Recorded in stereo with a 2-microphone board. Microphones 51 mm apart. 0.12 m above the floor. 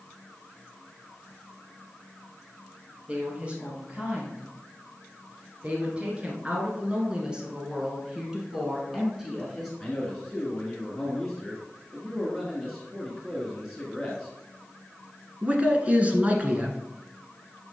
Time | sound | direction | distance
3.1 | a woman speaking | 25° right (ahead or behind) | 3.5 m
9.8 | a man speaking | centre (ahead or behind) | 1.5 m
15.4 | a man speaking | 30° right (ahead or behind) | 1.2 m